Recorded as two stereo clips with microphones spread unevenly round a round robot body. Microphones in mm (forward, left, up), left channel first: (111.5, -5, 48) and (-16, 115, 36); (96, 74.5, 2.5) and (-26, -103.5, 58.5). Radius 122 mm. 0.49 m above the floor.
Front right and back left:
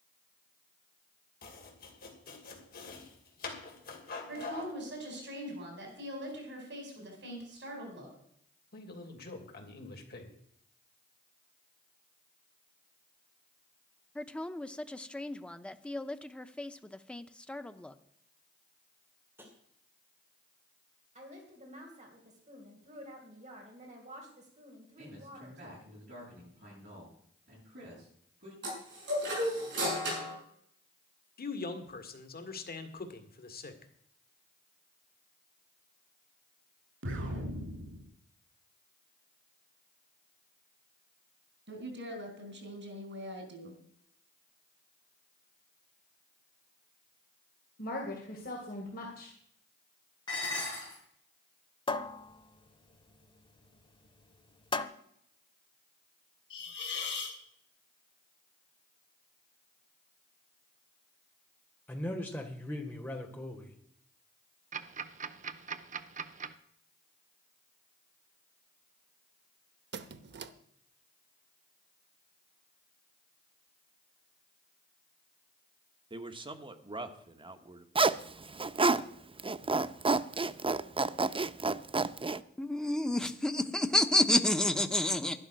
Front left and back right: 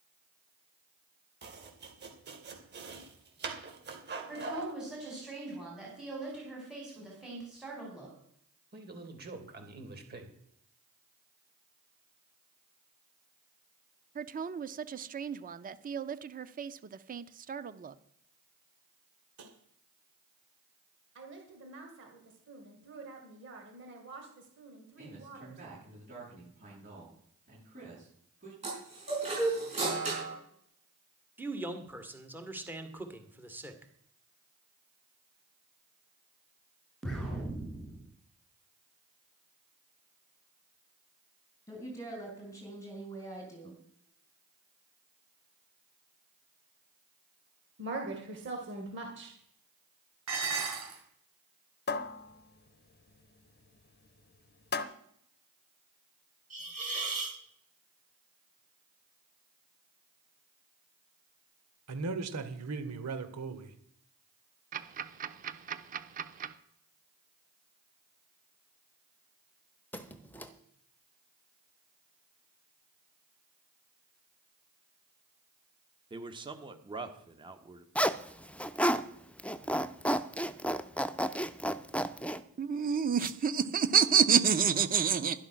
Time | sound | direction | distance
1.4 | chopping | 80° right | 2.5 m
4.3 | a woman speaking | 145° left | 5 m
8.7 | a man speaking | 75° right | 3 m
14.2 | a woman speaking | 125° right | 0.7 m
19.4 | tapping | 150° right | 2.5 m
21.1 | a woman speaking | 170° right | 2.5 m
25.0 | a man speaking | straight behind | 9 m
28.6 | a chime | 170° left | 5.5 m
31.4 | a man speaking | 35° right | 2.0 m
37.0 | an explosion | 145° left | 2.5 m
41.7 | a woman speaking | 130° left | 4 m
47.8 | a woman speaking | 85° right | 2.5 m
50.3 | dishes clattering | 115° right | 5 m
51.9 | a cupboard door | 20° left | 1.1 m
56.5 | a hiss | 65° right | 3 m
61.9 | a man speaking | 125° right | 1.8 m
64.7 | ticking | 175° left | 0.6 m
69.9 | a squeak | 135° left | 0.9 m
76.1 | a man speaking | 160° left | 1.2 m
78.0 | a zipper | 110° left | 0.5 m
82.6 | laughter | 135° right | 0.9 m